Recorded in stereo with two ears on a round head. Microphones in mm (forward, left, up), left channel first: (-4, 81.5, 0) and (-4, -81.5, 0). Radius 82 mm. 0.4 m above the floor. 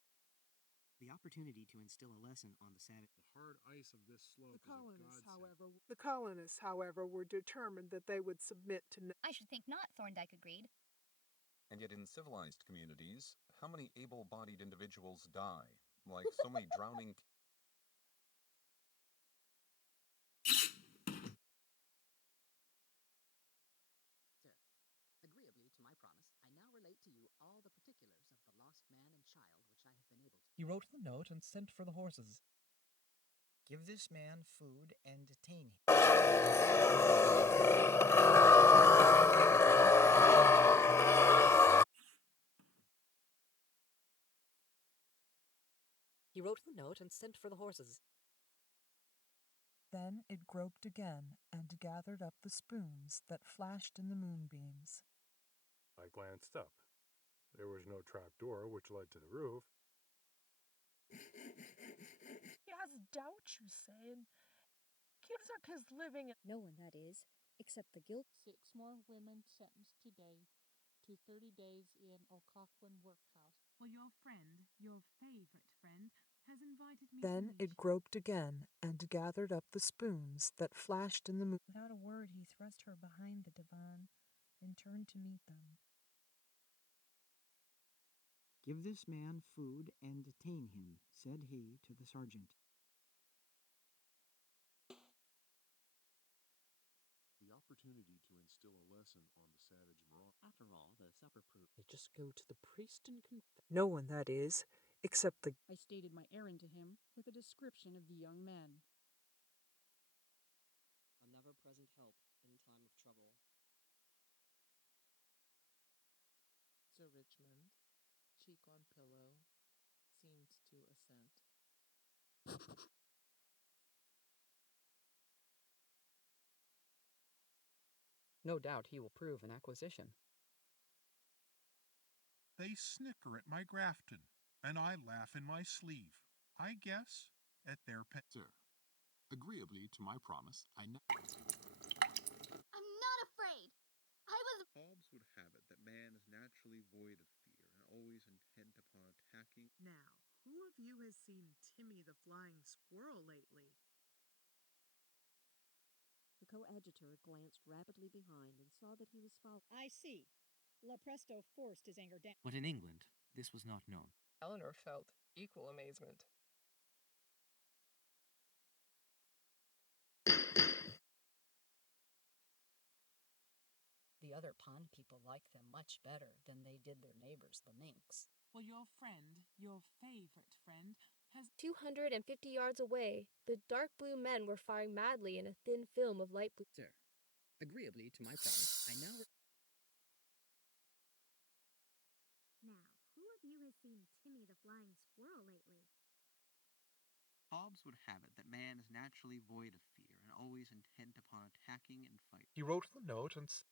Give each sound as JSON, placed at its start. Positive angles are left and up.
{"t": 1.0, "sound": "a man speaking", "side_deg": 45}
{"t": 3.2, "sound": "a man speaking", "side_deg": 55}
{"t": 4.5, "sound": "a woman speaking", "side_deg": 85}
{"t": 5.9, "sound": "a woman speaking", "side_deg": -10}
{"t": 9.2, "sound": "a woman speaking", "side_deg": -45}
{"t": 11.7, "sound": "a man speaking", "side_deg": 25}
{"t": 16.2, "sound": "a giggle", "side_deg": 25}
{"t": 20.4, "sound": "a squeak", "side_deg": 50}
{"t": 24.4, "sound": "a man speaking", "side_deg": 75}
{"t": 30.6, "sound": "a man speaking", "side_deg": -40}
{"t": 33.7, "sound": "a man speaking", "side_deg": -55}
{"t": 35.9, "sound": "a zipper", "side_deg": 15}
{"t": 41.9, "sound": "a squeak", "side_deg": -85}
{"t": 46.4, "sound": "a man speaking", "side_deg": 30}
{"t": 49.9, "sound": "a woman speaking", "side_deg": 15}
{"t": 56.0, "sound": "a man speaking", "side_deg": -15}
{"t": 61.1, "sound": "sawing", "side_deg": 45}
{"t": 62.7, "sound": "a woman speaking", "side_deg": -5}
{"t": 66.4, "sound": "a woman speaking", "side_deg": 25}
{"t": 68.3, "sound": "a woman speaking", "side_deg": -30}
{"t": 73.8, "sound": "a woman speaking", "side_deg": -70}
{"t": 77.2, "sound": "a woman speaking", "side_deg": 15}
{"t": 81.7, "sound": "a woman speaking", "side_deg": 60}
{"t": 88.6, "sound": "a man speaking", "side_deg": 45}
{"t": 94.9, "sound": "a snare drum", "side_deg": -5}
{"t": 97.4, "sound": "a man speaking", "side_deg": 85}
{"t": 100.4, "sound": "a man speaking", "side_deg": 80}
{"t": 101.8, "sound": "a woman speaking", "side_deg": -30}
{"t": 103.7, "sound": "a woman speaking", "side_deg": -15}
{"t": 105.7, "sound": "a woman speaking", "side_deg": 60}
{"t": 111.2, "sound": "a man speaking", "side_deg": -70}
{"t": 116.9, "sound": "a woman speaking", "side_deg": 50}
{"t": 122.5, "sound": "breathing", "side_deg": 55}
{"t": 128.4, "sound": "a man speaking", "side_deg": 30}
{"t": 132.6, "sound": "a man speaking", "side_deg": -65}
{"t": 138.3, "sound": "a man speaking", "side_deg": -25}
{"t": 141.1, "sound": "dripping", "side_deg": -65}
{"t": 142.7, "sound": "a shout", "side_deg": -80}
{"t": 144.8, "sound": "a man speaking", "side_deg": 60}
{"t": 149.8, "sound": "a woman speaking", "side_deg": -80}
{"t": 156.4, "sound": "a woman speaking", "side_deg": 65}
{"t": 159.7, "sound": "a woman speaking", "side_deg": -40}
{"t": 162.4, "sound": "a man speaking", "side_deg": -50}
{"t": 164.4, "sound": "a woman speaking", "side_deg": 5}
{"t": 170.3, "sound": "hammering", "side_deg": 15}
{"t": 174.2, "sound": "a woman speaking", "side_deg": -35}
{"t": 178.5, "sound": "a woman speaking", "side_deg": -30}
{"t": 181.6, "sound": "a woman speaking", "side_deg": -45}
{"t": 186.7, "sound": "a man speaking", "side_deg": -65}
{"t": 188.2, "sound": "laughter", "side_deg": -25}
{"t": 192.6, "sound": "a woman speaking", "side_deg": -60}
{"t": 197.5, "sound": "a man speaking", "side_deg": 55}
{"t": 202.6, "sound": "a man speaking", "side_deg": -10}